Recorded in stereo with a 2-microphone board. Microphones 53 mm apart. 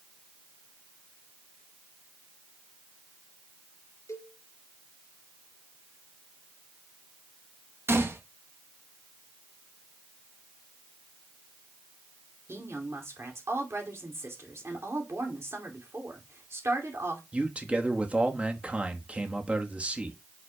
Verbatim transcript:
Young muskrats, all brothers and sisters, and all born the summer before, started off. You, together with all mankind, came up out of the sea.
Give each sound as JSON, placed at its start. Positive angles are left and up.
{"t": 4.1, "sound": "a cowbell", "side_deg": 70, "distance_m": 4.0}
{"t": 7.9, "sound": "a gunshot", "side_deg": -55, "distance_m": 1.0}
{"t": 12.5, "sound": "a woman speaking", "side_deg": -60, "distance_m": 2.5}
{"t": 17.3, "sound": "a man speaking", "side_deg": -25, "distance_m": 1.2}